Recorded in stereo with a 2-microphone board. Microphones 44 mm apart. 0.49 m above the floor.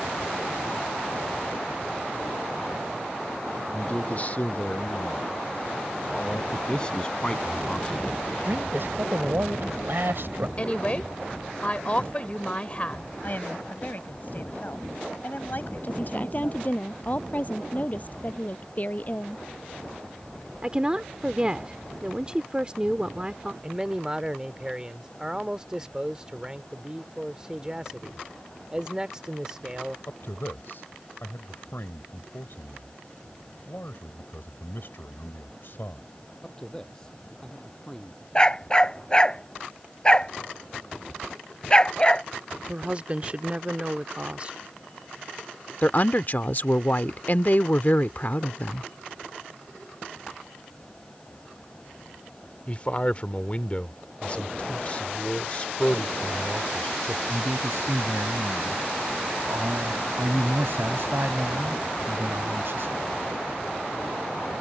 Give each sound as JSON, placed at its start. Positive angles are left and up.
{"t": 3.7, "sound": "a man speaking", "side_deg": 35}
{"t": 6.5, "sound": "a man speaking", "side_deg": 20}
{"t": 8.5, "sound": "a man speaking", "side_deg": -60}
{"t": 10.6, "sound": "a woman speaking", "side_deg": 30}
{"t": 13.2, "sound": "a woman speaking", "side_deg": 45}
{"t": 15.8, "sound": "a woman speaking", "side_deg": 40}
{"t": 20.6, "sound": "a woman speaking", "side_deg": -25}
{"t": 23.6, "sound": "a man speaking", "side_deg": -20}
{"t": 30.1, "sound": "a man speaking", "side_deg": 60}
{"t": 36.4, "sound": "a man speaking", "side_deg": 15}
{"t": 38.4, "sound": "a dog barking", "side_deg": 20}
{"t": 42.7, "sound": "a woman speaking", "side_deg": -30}
{"t": 45.8, "sound": "a woman speaking", "side_deg": 45}
{"t": 52.7, "sound": "a man speaking", "side_deg": 30}
{"t": 57.3, "sound": "a man speaking", "side_deg": -65}